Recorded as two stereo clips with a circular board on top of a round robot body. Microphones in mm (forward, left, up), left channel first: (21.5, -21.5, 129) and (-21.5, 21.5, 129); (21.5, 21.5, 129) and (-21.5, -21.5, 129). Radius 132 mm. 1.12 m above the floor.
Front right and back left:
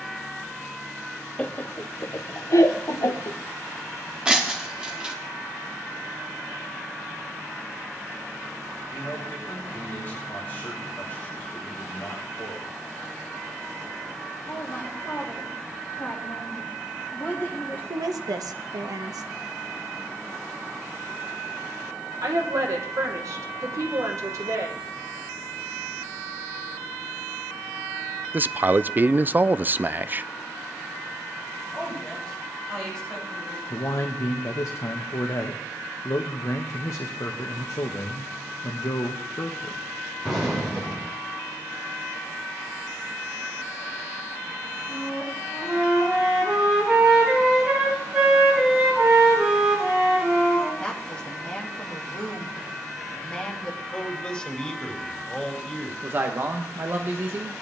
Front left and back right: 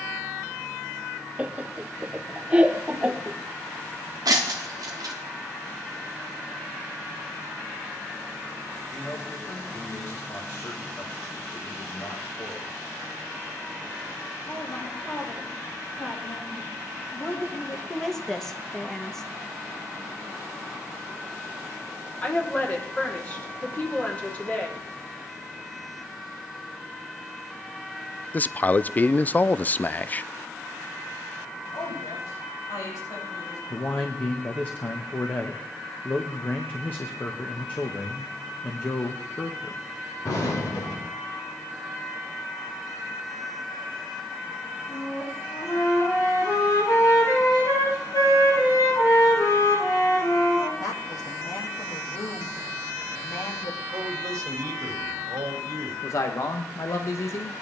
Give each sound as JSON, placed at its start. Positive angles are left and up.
{"t": 1.4, "sound": "laughter", "azimuth_deg": -95, "distance_m": 0.7}
{"t": 4.2, "sound": "breaking glass", "azimuth_deg": -150, "distance_m": 0.9}
{"t": 8.9, "sound": "a man speaking", "azimuth_deg": 10, "distance_m": 3.5}
{"t": 14.5, "sound": "a woman speaking", "azimuth_deg": 15, "distance_m": 6.5}
{"t": 17.9, "sound": "a woman speaking", "azimuth_deg": 130, "distance_m": 1.1}
{"t": 22.2, "sound": "a woman speaking", "azimuth_deg": 110, "distance_m": 3.5}
{"t": 28.3, "sound": "a man speaking", "azimuth_deg": 95, "distance_m": 0.5}
{"t": 31.7, "sound": "a woman speaking", "azimuth_deg": 35, "distance_m": 7.5}
{"t": 33.7, "sound": "a man speaking", "azimuth_deg": -10, "distance_m": 1.3}
{"t": 40.2, "sound": "an explosion", "azimuth_deg": 50, "distance_m": 7.0}
{"t": 44.9, "sound": "a flute", "azimuth_deg": 60, "distance_m": 8.5}
{"t": 50.8, "sound": "a woman speaking", "azimuth_deg": 30, "distance_m": 2.5}
{"t": 53.9, "sound": "a man speaking", "azimuth_deg": -120, "distance_m": 2.5}
{"t": 56.0, "sound": "a man speaking", "azimuth_deg": 80, "distance_m": 1.0}